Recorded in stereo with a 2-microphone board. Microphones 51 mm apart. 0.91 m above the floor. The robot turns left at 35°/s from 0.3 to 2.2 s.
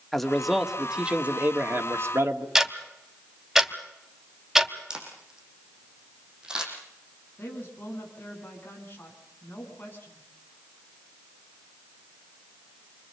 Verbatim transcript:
As a result, the teachings of Abraham were spread abroad. They was blown up there by gunshot, no question.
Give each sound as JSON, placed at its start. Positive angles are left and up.
{"t": 0.1, "sound": "a man speaking", "azimuth_deg": 5, "distance_m": 2.5}
{"t": 2.5, "sound": "ticking", "side_deg": -5, "distance_m": 1.6}
{"t": 4.9, "sound": "a camera shutter", "side_deg": -15, "distance_m": 6.0}
{"t": 7.4, "sound": "a woman speaking", "side_deg": 40, "distance_m": 10.0}